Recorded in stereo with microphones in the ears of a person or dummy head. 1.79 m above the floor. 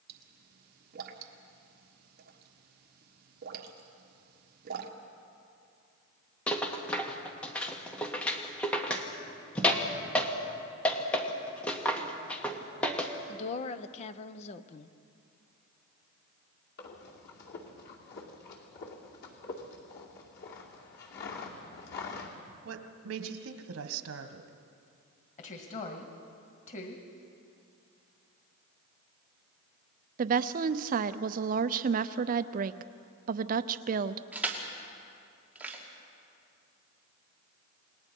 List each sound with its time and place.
0.1 s a pop: 50° right (ahead or behind), 1.7 m
6.5 s a rattle: 10° left (ahead or behind), 1.8 m
13.3 s a woman speaking: 40° left (ahead or behind), 0.9 m
16.8 s breathing: 55° left (ahead or behind), 2.5 m
22.6 s a woman speaking: 75° right (ahead or behind), 1.6 m
25.4 s a woman speaking: 35° left (ahead or behind), 1.9 m
30.2 s a woman speaking: 45° right (ahead or behind), 0.7 m
34.3 s crushing: 10° right (ahead or behind), 2.5 m